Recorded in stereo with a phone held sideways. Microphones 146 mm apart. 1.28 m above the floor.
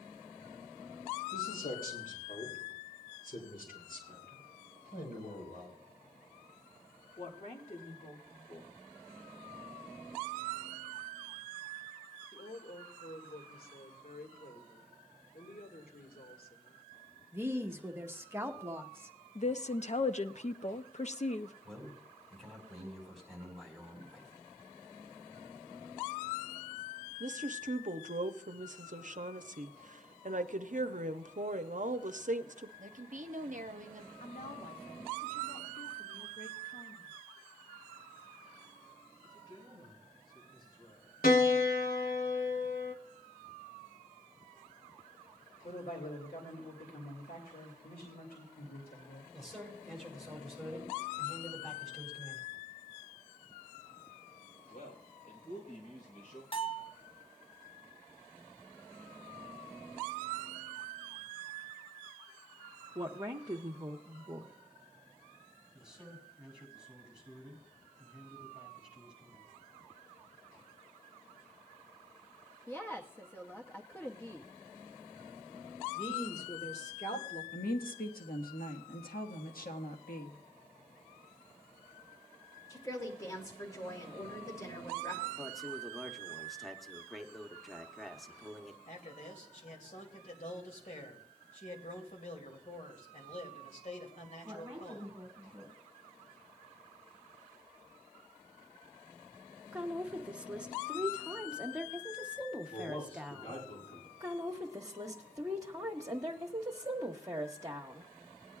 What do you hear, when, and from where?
1.3 s a man speaking: 70° left (ahead or behind), 2.5 m; by 5.8 s 85° left, 5 m
7.2 s a woman speaking: 60° left (ahead or behind), 2 m
12.3 s a woman speaking: 75° left (ahead or behind), 1.9 m
17.3 s a woman speaking: 15° right (ahead or behind), 1.0 m
19.4 s a woman speaking: 50° left (ahead or behind), 0.6 m
21.6 s a man speaking: centre (ahead or behind), 4.5 m
27.2 s a woman speaking: 60° right (ahead or behind), 0.7 m
32.8 s a woman speaking: 60° right (ahead or behind), 0.8 m
34.2 s a woman speaking: 85° left, 1.9 m
39.2 s a man speaking: 30° left (ahead or behind), 7 m
41.2 s a piano: 75° left (ahead or behind), 1.0 m
45.6 s a man speaking: 80° left, 2.5 m
49.3 s a man speaking: 5° left (ahead or behind), 6 m
54.7 s a man speaking: 60° left (ahead or behind), 4 m
56.5 s a bell: 35° left (ahead or behind), 1.0 m
63.0 s a woman speaking: 25° right (ahead or behind), 0.6 m
65.7 s a man speaking: 5° right (ahead or behind), 6 m
72.7 s a woman speaking: 15° left (ahead or behind), 0.7 m
75.9 s a woman speaking: 50° left (ahead or behind), 1.8 m
77.5 s a woman speaking: 80° left, 1.3 m
82.7 s a woman speaking: 20° left (ahead or behind), 3 m
85.4 s a man speaking: centre (ahead or behind), 1.0 m
88.8 s a man speaking: 60° left (ahead or behind), 2.5 m
94.5 s a woman speaking: 25° right (ahead or behind), 2.5 m
99.7 s a woman speaking: 5° right (ahead or behind), 0.8 m
102.7 s a man speaking: 40° left (ahead or behind), 8 m
104.2 s a woman speaking: 20° right (ahead or behind), 0.9 m